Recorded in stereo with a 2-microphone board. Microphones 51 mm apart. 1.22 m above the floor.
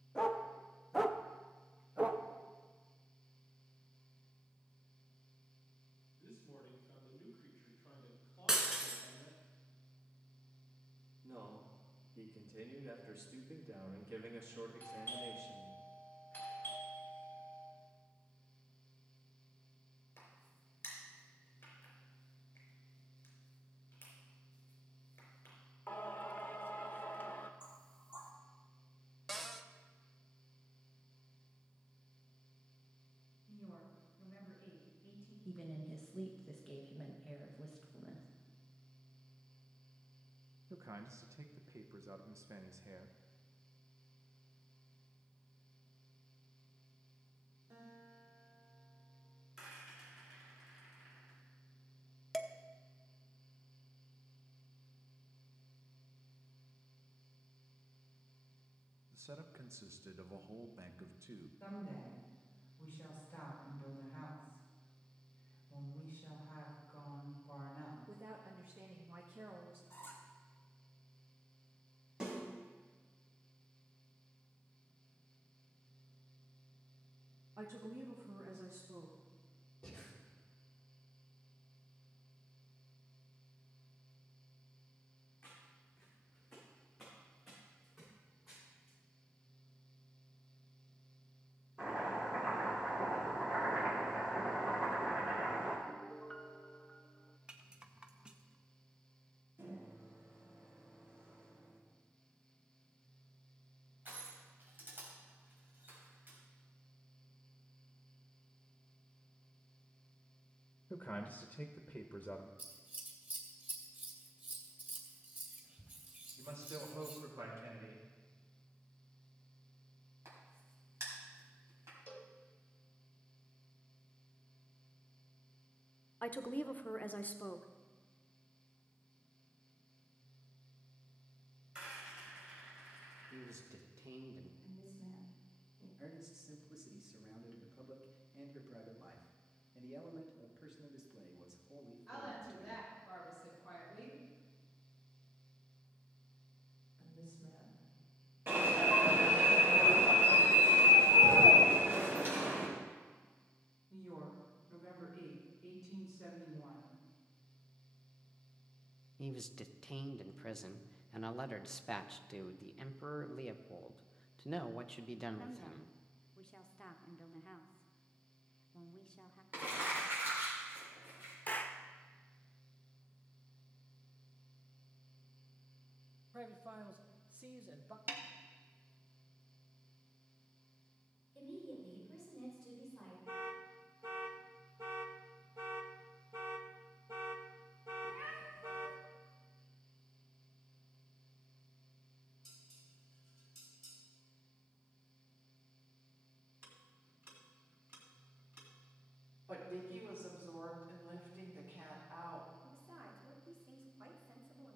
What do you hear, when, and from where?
0.1 s a dog barking: 15° left (ahead or behind), 0.8 m; by 2.2 s 30° right (ahead or behind), 0.8 m
6.2 s a man speaking: 45° left (ahead or behind), 2.5 m
8.5 s breaking glass: 10° right (ahead or behind), 1.7 m
11.2 s a man speaking: 55° right (ahead or behind), 2 m
14.8 s a doorbell: 40° left (ahead or behind), 3 m
20.2 s a crack: 50° left (ahead or behind), 3.5 m
25.9 s singing: 40° left (ahead or behind), 0.7 m
27.6 s knocking: 20° right (ahead or behind), 2.5 m
29.3 s a cupboard door: centre (ahead or behind), 0.5 m
33.5 s a woman speaking: 45° left (ahead or behind), 6 m
35.5 s a woman speaking: 5° left (ahead or behind), 1.1 m
40.7 s a man speaking: 75° right (ahead or behind), 0.7 m
47.7 s a guitar: 55° right (ahead or behind), 3 m
49.6 s a rattle: 10° right (ahead or behind), 3.5 m
52.3 s dishes clattering: centre (ahead or behind), 0.6 m
59.1 s a man speaking: 65° right (ahead or behind), 0.8 m
61.6 s a woman speaking: 35° left (ahead or behind), 5 m
68.1 s a woman speaking: 50° right (ahead or behind), 1.2 m
69.9 s a squeak: 40° left (ahead or behind), 1.6 m
72.2 s a snare drum: 15° right (ahead or behind), 5.5 m
77.6 s a woman speaking: 70° right (ahead or behind), 1.2 m
79.8 s breathing: 15° left (ahead or behind), 1.8 m
85.4 s footsteps: 25° left (ahead or behind), 5 m; by 89.0 s 10° right (ahead or behind), 8 m
91.8 s chopping: 20° right (ahead or behind), 3.5 m
95.9 s a piano: 15° left (ahead or behind), 0.6 m
97.5 s a rattle: 20° right (ahead or behind), 0.7 m
99.6 s a microwave: 55° right (ahead or behind), 2.5 m
104.0 s crushing: 40° right (ahead or behind), 3.5 m
110.9 s a man speaking: 25° left (ahead or behind), 0.7 m
112.6 s scissors: 35° right (ahead or behind), 2.5 m
116.4 s a man speaking: 75° right (ahead or behind), 2.5 m
120.2 s a crack: 70° right (ahead or behind), 3.5 m
122.1 s a cowbell: 25° left (ahead or behind), 1.2 m
126.2 s a woman speaking: 35° left (ahead or behind), 0.6 m
131.8 s a rattle: 20° right (ahead or behind), 4.5 m
133.3 s a man speaking: 80° right, 1.4 m
134.6 s a woman speaking: 45° left (ahead or behind), 2.5 m
136.0 s a man speaking: 10° right (ahead or behind), 1.9 m
142.1 s a woman speaking: 5° left (ahead or behind), 6 m
147.0 s a woman speaking: 25° left (ahead or behind), 4.5 m
148.5 s an alarm: 50° right (ahead or behind), 3 m
153.9 s a woman speaking: 5° right (ahead or behind), 4 m
159.2 s a man speaking: 10° left (ahead or behind), 0.6 m
165.4 s a woman speaking: 15° left (ahead or behind), 0.8 m
169.5 s crumpling: 40° right (ahead or behind), 4 m
171.5 s a clap: 35° left (ahead or behind), 0.7 m
176.3 s a man speaking: 30° right (ahead or behind), 0.9 m
178.1 s a snare drum: 50° right (ahead or behind), 1.2 m
181.3 s a woman speaking: 10° left (ahead or behind), 4 m
183.3 s an alarm: 55° right (ahead or behind), 1.0 m
188.0 s a cat meowing: 50° right (ahead or behind), 1.6 m
192.4 s dishes clattering: 10° left (ahead or behind), 4.5 m
196.6 s ticking: 50° right (ahead or behind), 2 m
199.5 s a woman speaking: 40° right (ahead or behind), 3.5 m
202.6 s a woman speaking: 45° right (ahead or behind), 3 m